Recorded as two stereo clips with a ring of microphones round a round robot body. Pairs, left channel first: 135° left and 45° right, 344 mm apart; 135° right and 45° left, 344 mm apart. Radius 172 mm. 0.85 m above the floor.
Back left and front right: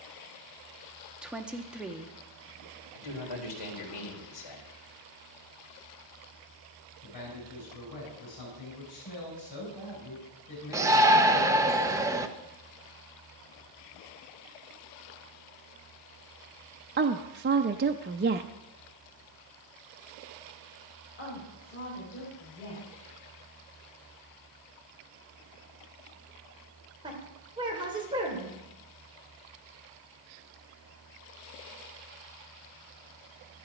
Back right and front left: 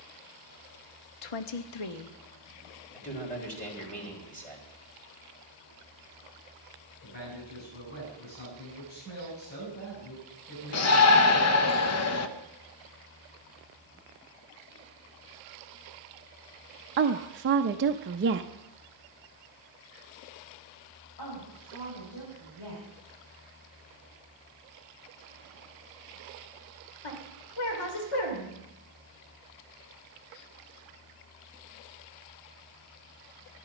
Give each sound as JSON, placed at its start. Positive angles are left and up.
{"t": 1.2, "sound": "a woman speaking", "azimuth_deg": -130, "distance_m": 1.1}
{"t": 2.9, "sound": "a man speaking", "azimuth_deg": 155, "distance_m": 3.5}
{"t": 7.0, "sound": "a man speaking", "azimuth_deg": 170, "distance_m": 6.5}
{"t": 10.7, "sound": "a shout", "azimuth_deg": -125, "distance_m": 1.1}
{"t": 17.0, "sound": "a woman speaking", "azimuth_deg": 5, "distance_m": 0.6}
{"t": 21.2, "sound": "a woman speaking", "azimuth_deg": -170, "distance_m": 4.5}
{"t": 27.0, "sound": "a woman speaking", "azimuth_deg": -120, "distance_m": 3.0}